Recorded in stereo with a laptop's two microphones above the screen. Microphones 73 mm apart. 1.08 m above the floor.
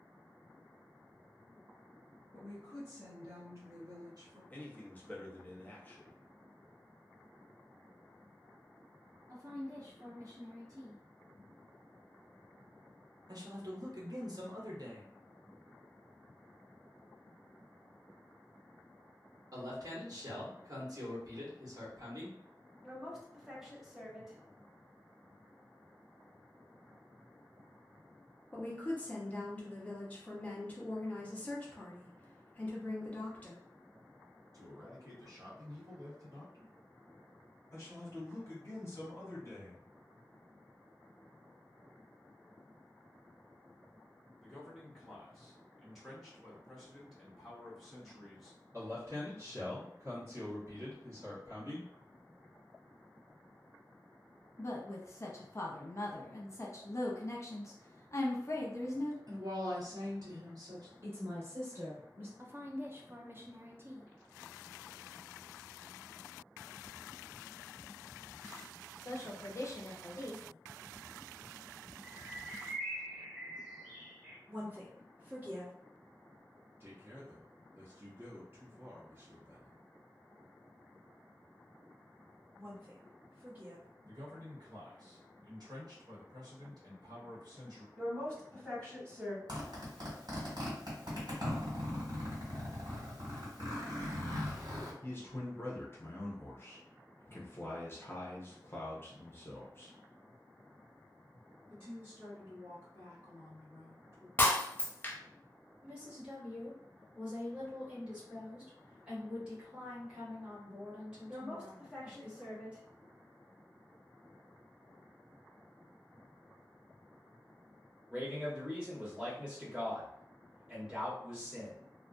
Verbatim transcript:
But we could send down to the village for... Anything's better than inaction. A fine dish for missionary tea. I shall have to look again some other day. A left-handed shell, Kanzio repeated, his heart pounding. Your most affectionate servant. But we could send down to the village for men to organize a search party and to bring the doctor. To eradicate the shocking evil left the doctor? I shall have to look again some other day. The governing class, entrenched by the precedent and power of centuries. A left-handed shell, Kanzio repeated, his heart pounding. But with such a father and mother and such low connections, I am afraid there is no... And while I sang to him such... It's my sister. A fine dish for a missionary tea. Social perdition at the least. One thing. Forgive. Take care, though, lest you go too far, Monsieur Van. One thing. Forgive. The governing class, entrenched by the precedent and power of centuries. Your most affectionate servant. He is twin brother to my own horse. Can fly as high as the clouds themselves. The two started to walk back along the road. Missus W was a little indisposed and would decline coming on board until your most affectionate servant. Raving of the reason was likeness to God, and doubt was sin.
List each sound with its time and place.
2.3 s a woman speaking: 5° left (ahead or behind), 1.2 m; by 4.4 s 60° right (ahead or behind), 1.2 m
4.5 s a man speaking: 25° left (ahead or behind), 0.7 m
9.3 s a woman speaking: 55° right (ahead or behind), 1.2 m
13.3 s a man speaking: 60° right (ahead or behind), 0.8 m
19.5 s a man speaking: 55° right (ahead or behind), 1.2 m
22.8 s a woman speaking: 5° right (ahead or behind), 0.6 m
28.5 s a woman speaking: 20° left (ahead or behind), 0.9 m
34.5 s a man speaking: 55° right (ahead or behind), 0.9 m
37.7 s a man speaking: 35° left (ahead or behind), 1.3 m
44.4 s a man speaking: centre (ahead or behind), 0.7 m
48.7 s a man speaking: 45° right (ahead or behind), 1.0 m
54.6 s a woman speaking: 40° left (ahead or behind), 0.7 m
59.3 s a woman speaking: 55° right (ahead or behind), 1.1 m
61.0 s a woman speaking: 35° right (ahead or behind), 0.8 m
62.4 s a woman speaking: 30° right (ahead or behind), 0.5 m
69.0 s a woman speaking: 40° left (ahead or behind), 0.5 m
72.0 s a bird: centre (ahead or behind), 1.0 m
74.5 s a woman speaking: 25° right (ahead or behind), 0.8 m
76.8 s a man speaking: 30° right (ahead or behind), 0.5 m
82.6 s a woman speaking: 25° right (ahead or behind), 1.5 m
84.0 s a man speaking: 65° right (ahead or behind), 1.1 m
88.0 s a woman speaking: 10° left (ahead or behind), 1.3 m
89.5 s a zipper: 70° right (ahead or behind), 1.4 m
95.0 s a man speaking: 30° left (ahead or behind), 0.6 m
101.7 s a woman speaking: 30° right (ahead or behind), 0.9 m
104.4 s breaking glass: 30° left (ahead or behind), 0.6 m
105.8 s a woman speaking: 15° right (ahead or behind), 1.2 m
111.3 s a woman speaking: 15° right (ahead or behind), 1.0 m
118.1 s a man speaking: 15° right (ahead or behind), 1.1 m